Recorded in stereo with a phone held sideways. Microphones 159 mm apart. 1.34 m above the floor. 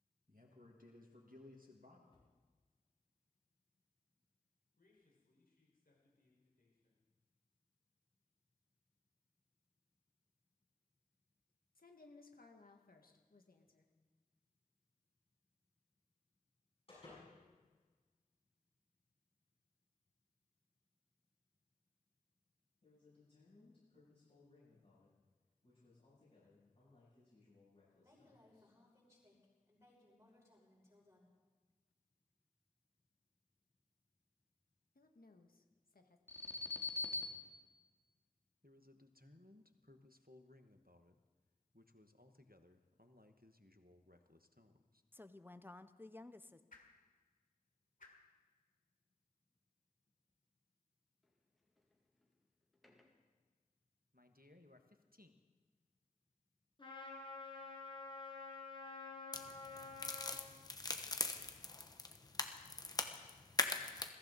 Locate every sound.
0.3 s a man speaking: 70° right (ahead or behind), 1.8 m
2.1 s a cupboard door: 40° left (ahead or behind), 7.5 m
4.8 s a man speaking: 90° left, 5 m
11.8 s a woman speaking: 80° left, 1.8 m
16.9 s a door slam: 40° left (ahead or behind), 7 m
22.8 s a man speaking: 50° left (ahead or behind), 7.5 m
28.0 s a woman speaking: 20° right (ahead or behind), 6 m
35.0 s a woman speaking: 80° left, 1.4 m
36.3 s an alarm: 15° left (ahead or behind), 1.7 m
38.6 s a man speaking: 80° right, 1.0 m
45.1 s a woman speaking: 15° right (ahead or behind), 0.6 m
46.7 s a whoosh: 65° left (ahead or behind), 2 m
51.2 s a sliding door: centre (ahead or behind), 2 m
54.1 s a man speaking: 80° right, 1.1 m
56.8 s a trumpet: 35° left (ahead or behind), 3.5 m
59.3 s a crack: 25° left (ahead or behind), 1.0 m